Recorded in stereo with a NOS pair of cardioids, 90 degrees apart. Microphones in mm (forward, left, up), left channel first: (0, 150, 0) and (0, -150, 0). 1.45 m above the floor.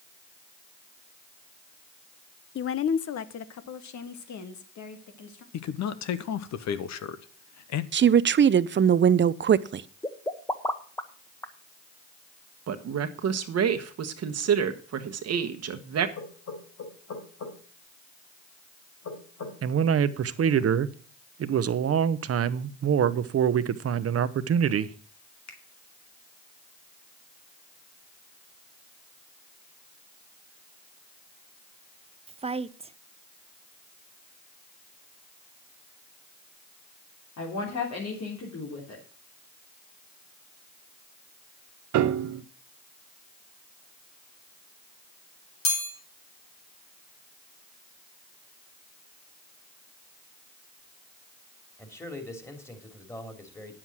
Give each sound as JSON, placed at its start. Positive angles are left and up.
{"t": 2.5, "sound": "a woman speaking", "azimuth_deg": 40, "distance_m": 0.6}
{"t": 5.5, "sound": "a man speaking", "azimuth_deg": 65, "distance_m": 1.0}
{"t": 7.9, "sound": "a woman speaking", "azimuth_deg": -35, "distance_m": 0.6}
{"t": 10.0, "sound": "a pop", "azimuth_deg": 10, "distance_m": 1.2}
{"t": 12.7, "sound": "a woman speaking", "azimuth_deg": -55, "distance_m": 1.2}
{"t": 16.2, "sound": "knocking", "azimuth_deg": 60, "distance_m": 4.0}
{"t": 19.6, "sound": "a man speaking", "azimuth_deg": -50, "distance_m": 0.9}
{"t": 25.5, "sound": "a finger snap", "azimuth_deg": 60, "distance_m": 2.5}
{"t": 32.3, "sound": "a woman speaking", "azimuth_deg": -20, "distance_m": 0.7}
{"t": 37.4, "sound": "a woman speaking", "azimuth_deg": 60, "distance_m": 3.5}
{"t": 41.9, "sound": "a piano", "azimuth_deg": -65, "distance_m": 0.8}
{"t": 45.6, "sound": "a chime", "azimuth_deg": 55, "distance_m": 4.5}
{"t": 51.8, "sound": "a man speaking", "azimuth_deg": 10, "distance_m": 3.0}